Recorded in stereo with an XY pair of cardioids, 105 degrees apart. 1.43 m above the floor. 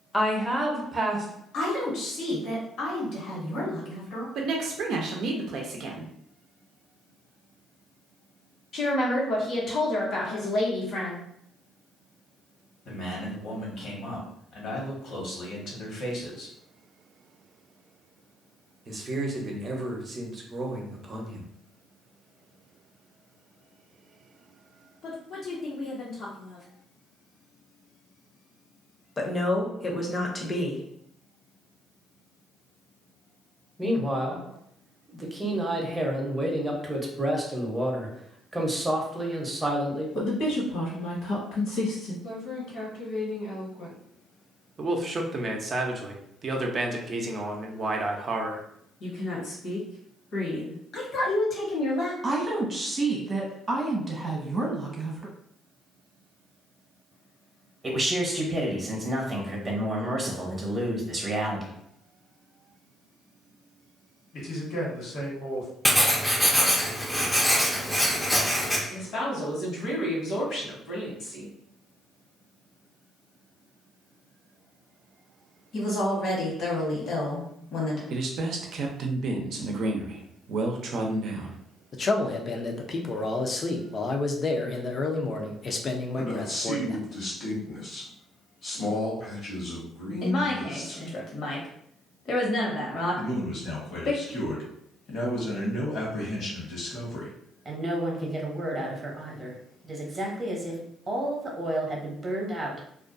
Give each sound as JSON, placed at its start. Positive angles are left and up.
{"t": 0.1, "sound": "a woman speaking", "azimuth_deg": 10, "distance_m": 0.7}
{"t": 1.5, "sound": "a woman speaking", "azimuth_deg": 70, "distance_m": 1.4}
{"t": 4.3, "sound": "a woman speaking", "azimuth_deg": -65, "distance_m": 0.5}
{"t": 8.7, "sound": "a woman speaking", "azimuth_deg": 60, "distance_m": 1.2}
{"t": 12.8, "sound": "a man speaking", "azimuth_deg": 70, "distance_m": 1.2}
{"t": 18.9, "sound": "a man speaking", "azimuth_deg": -40, "distance_m": 0.7}
{"t": 25.0, "sound": "a woman speaking", "azimuth_deg": 65, "distance_m": 0.7}
{"t": 29.2, "sound": "a woman speaking", "azimuth_deg": 35, "distance_m": 0.7}
{"t": 33.8, "sound": "a man speaking", "azimuth_deg": -15, "distance_m": 0.8}
{"t": 40.1, "sound": "a woman speaking", "azimuth_deg": 65, "distance_m": 1.4}
{"t": 42.2, "sound": "a woman speaking", "azimuth_deg": 70, "distance_m": 1.4}
{"t": 44.8, "sound": "a man speaking", "azimuth_deg": -40, "distance_m": 0.6}
{"t": 49.0, "sound": "a woman speaking", "azimuth_deg": 70, "distance_m": 1.4}
{"t": 50.9, "sound": "a woman speaking", "azimuth_deg": 65, "distance_m": 1.1}
{"t": 52.2, "sound": "a woman speaking", "azimuth_deg": -30, "distance_m": 1.0}
{"t": 57.8, "sound": "a man speaking", "azimuth_deg": -30, "distance_m": 0.9}
{"t": 64.3, "sound": "a man speaking", "azimuth_deg": 70, "distance_m": 1.4}
{"t": 65.8, "sound": "writing", "azimuth_deg": 5, "distance_m": 0.6}
{"t": 68.9, "sound": "a woman speaking", "azimuth_deg": 65, "distance_m": 1.2}
{"t": 75.7, "sound": "a woman speaking", "azimuth_deg": 65, "distance_m": 1.2}
{"t": 78.1, "sound": "a man speaking", "azimuth_deg": -65, "distance_m": 0.6}
{"t": 81.9, "sound": "a man speaking", "azimuth_deg": 40, "distance_m": 0.5}
{"t": 86.2, "sound": "a man speaking", "azimuth_deg": 65, "distance_m": 1.1}
{"t": 90.2, "sound": "a woman speaking", "azimuth_deg": 60, "distance_m": 1.0}
{"t": 93.2, "sound": "a man speaking", "azimuth_deg": 60, "distance_m": 1.1}
{"t": 97.7, "sound": "a woman speaking", "azimuth_deg": -30, "distance_m": 0.9}